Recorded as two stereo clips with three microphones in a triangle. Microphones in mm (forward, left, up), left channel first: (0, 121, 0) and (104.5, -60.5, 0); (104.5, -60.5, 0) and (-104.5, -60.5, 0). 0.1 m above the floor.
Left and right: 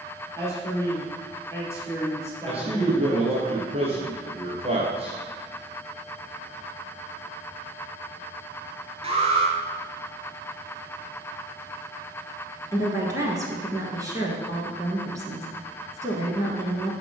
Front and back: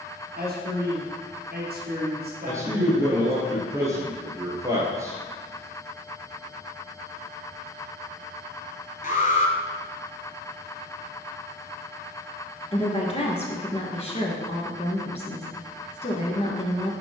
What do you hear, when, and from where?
0.3 s a man speaking: 165° right, 2.5 m
2.5 s a man speaking: 110° right, 1.8 m
9.0 s an alarm: 15° right, 1.0 m
12.7 s a woman speaking: straight ahead, 1.3 m